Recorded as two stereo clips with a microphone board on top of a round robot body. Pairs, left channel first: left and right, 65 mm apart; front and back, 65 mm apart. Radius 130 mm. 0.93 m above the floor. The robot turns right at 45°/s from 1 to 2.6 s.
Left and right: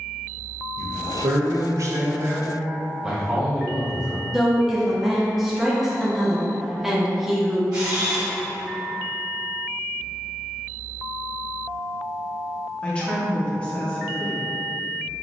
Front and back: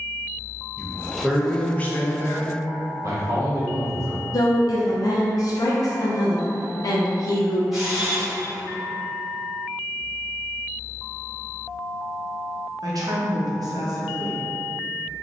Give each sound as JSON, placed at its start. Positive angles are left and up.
{"t": 0.8, "sound": "a man speaking", "azimuth_deg": -100, "distance_m": 0.8}
{"t": 3.0, "sound": "a man speaking", "azimuth_deg": -165, "distance_m": 1.0}
{"t": 4.3, "sound": "a woman speaking", "azimuth_deg": -5, "distance_m": 0.6}
{"t": 7.7, "sound": "a camera shutter", "azimuth_deg": -95, "distance_m": 1.0}
{"t": 12.8, "sound": "a woman speaking", "azimuth_deg": 165, "distance_m": 0.7}